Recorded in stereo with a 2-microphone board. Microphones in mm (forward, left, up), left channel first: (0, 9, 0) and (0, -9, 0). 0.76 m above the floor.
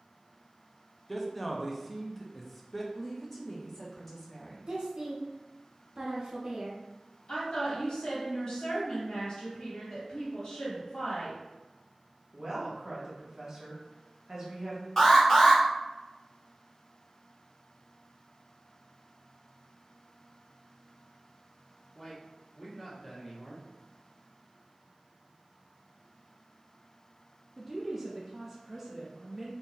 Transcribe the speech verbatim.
Just now they seemed a spit. Leave it to me, said Princess Mary. This thing, but I forbear. I thought you said in your sermon, Master Peter, that people shouldn't fight. Well, cried the professor, as we have... Wait, we've not done any harm. The duties of the class president are meant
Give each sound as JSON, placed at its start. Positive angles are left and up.
{"t": 1.1, "sound": "a man speaking", "side_deg": 10, "distance_m": 0.6}
{"t": 2.9, "sound": "a woman speaking", "side_deg": 15, "distance_m": 1.2}
{"t": 4.7, "sound": "a woman speaking", "side_deg": -35, "distance_m": 0.8}
{"t": 7.3, "sound": "a woman speaking", "side_deg": 45, "distance_m": 1.7}
{"t": 12.3, "sound": "a woman speaking", "side_deg": -25, "distance_m": 1.1}
{"t": 15.0, "sound": "an alarm", "side_deg": 20, "distance_m": 1.1}
{"t": 21.9, "sound": "a man speaking", "side_deg": 10, "distance_m": 1.3}
{"t": 27.6, "sound": "a woman speaking", "side_deg": 0, "distance_m": 0.5}